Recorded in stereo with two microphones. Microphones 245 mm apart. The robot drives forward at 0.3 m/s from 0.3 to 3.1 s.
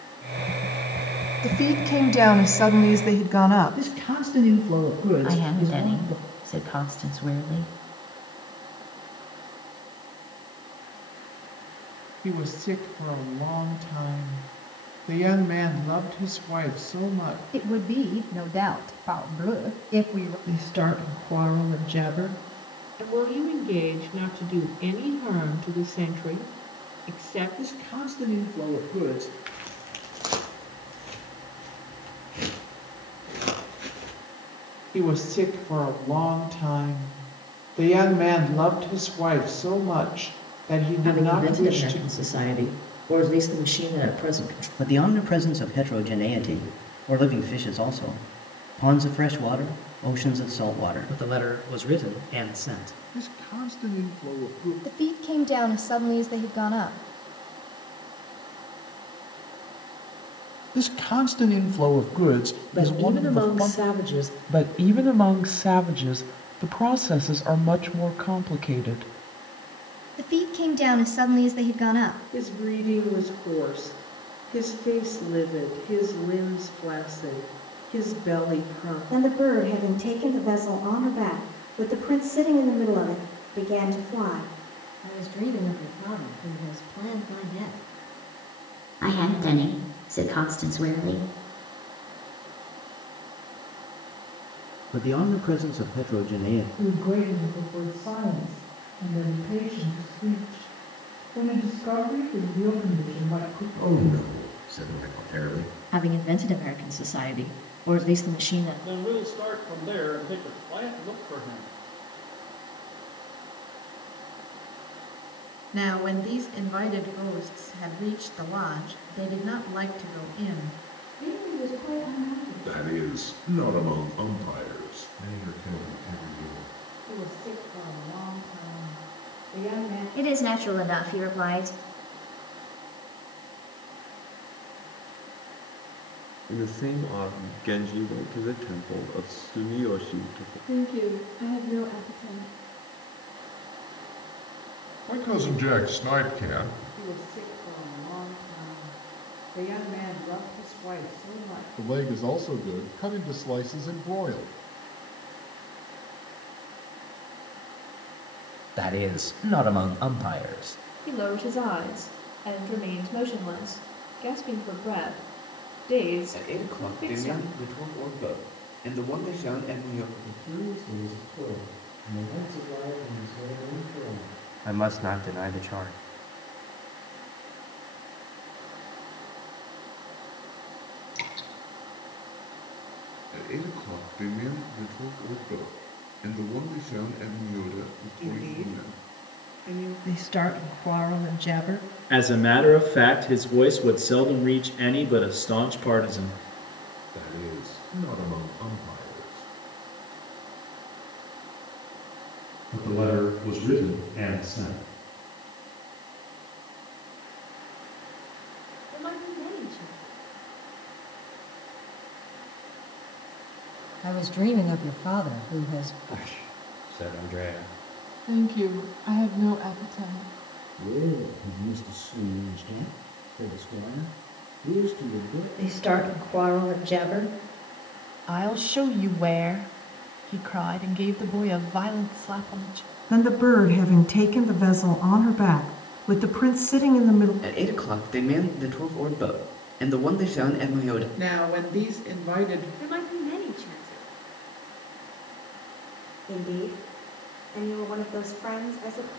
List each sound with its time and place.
1.4 s a woman speaking: 15° left (ahead or behind), 1.0 m; by 3.8 s 10° left (ahead or behind), 1.3 m
3.8 s a man speaking: 40° right (ahead or behind), 1.8 m
5.2 s a woman speaking: 5° left (ahead or behind), 1.4 m
12.2 s a woman speaking: 50° right (ahead or behind), 2 m
17.5 s a woman speaking: 10° right (ahead or behind), 1.0 m
20.5 s a woman speaking: 40° right (ahead or behind), 1.3 m
23.0 s a woman speaking: 30° right (ahead or behind), 1.9 m
27.6 s a man speaking: 25° right (ahead or behind), 4 m
29.5 s footsteps: 5° right (ahead or behind), 3 m; by 34.1 s 45° right (ahead or behind), 6 m
34.9 s a woman speaking: centre (ahead or behind), 5.5 m
41.0 s a woman speaking: 35° right (ahead or behind), 4 m
44.8 s a man speaking: 40° left (ahead or behind), 2 m
51.1 s a man speaking: 60° right (ahead or behind), 2 m
53.1 s a man speaking: 50° left (ahead or behind), 3 m
54.8 s a woman speaking: 20° left (ahead or behind), 1.0 m
60.8 s a man speaking: 20° left (ahead or behind), 1.1 m
62.7 s a woman speaking: 65° left (ahead or behind), 3.5 m
64.5 s a woman speaking: 5° right (ahead or behind), 1.0 m
70.2 s a woman speaking: 45° right (ahead or behind), 1.3 m
72.3 s a woman speaking: 50° left (ahead or behind), 4.5 m
79.1 s a woman speaking: 25° right (ahead or behind), 9 m
85.0 s a woman speaking: 25° left (ahead or behind), 3.5 m
89.0 s a woman speaking: 10° left (ahead or behind), 4 m
94.9 s a man speaking: 65° left (ahead or behind), 2 m
96.8 s a woman speaking: 5° left (ahead or behind), 9.5 m
103.8 s a man speaking: 80° right, 6 m
105.9 s a woman speaking: 55° left (ahead or behind), 2 m
108.8 s a man speaking: 20° right (ahead or behind), 6.5 m
115.7 s a woman speaking: 65° right (ahead or behind), 3 m
121.2 s a woman speaking: 30° left (ahead or behind), 10 m
122.7 s a man speaking: 55° right (ahead or behind), 6.5 m
125.2 s a man speaking: 15° left (ahead or behind), 7 m
127.1 s a woman speaking: centre (ahead or behind), 6 m
130.2 s a woman speaking: 60° left (ahead or behind), 3 m
136.5 s a man speaking: 70° left (ahead or behind), 2.5 m
140.7 s a woman speaking: 45° left (ahead or behind), 3.5 m
145.1 s a man speaking: 50° left (ahead or behind), 3.5 m
147.0 s a woman speaking: 45° left (ahead or behind), 5.5 m
151.8 s a man speaking: 20° left (ahead or behind), 1.9 m
158.8 s a man speaking: 20° right (ahead or behind), 1.3 m
161.1 s a woman speaking: 25° left (ahead or behind), 4.5 m
166.3 s a man speaking: 40° left (ahead or behind), 6 m
170.2 s a man speaking: 10° left (ahead or behind), 9 m
174.7 s a man speaking: 15° right (ahead or behind), 1.4 m
181.2 s dripping: 45° left (ahead or behind), 3.5 m
183.3 s a man speaking: 50° right (ahead or behind), 4 m
188.2 s a woman speaking: 35° right (ahead or behind), 5 m
190.1 s a woman speaking: 45° left (ahead or behind), 1.7 m
192.1 s a man speaking: 50° left (ahead or behind), 3 m
197.1 s a man speaking: 25° right (ahead or behind), 4 m
202.7 s a man speaking: 35° left (ahead or behind), 9 m
208.9 s a woman speaking: 15° left (ahead or behind), 7 m
214.0 s a woman speaking: 20° left (ahead or behind), 1.1 m
216.1 s a man speaking: 40° left (ahead or behind), 8.5 m
218.3 s a woman speaking: 15° right (ahead or behind), 1.7 m
220.8 s a man speaking: 80° right, 7 m
225.6 s a woman speaking: centre (ahead or behind), 6 m
228.3 s a woman speaking: 5° right (ahead or behind), 1.3 m
233.1 s a woman speaking: 10° left (ahead or behind), 2.5 m
237.4 s a man speaking: centre (ahead or behind), 4 m
241.2 s a woman speaking: 50° right (ahead or behind), 4 m
242.8 s a woman speaking: 50° left (ahead or behind), 4 m
246.3 s a woman speaking: 10° left (ahead or behind), 7.5 m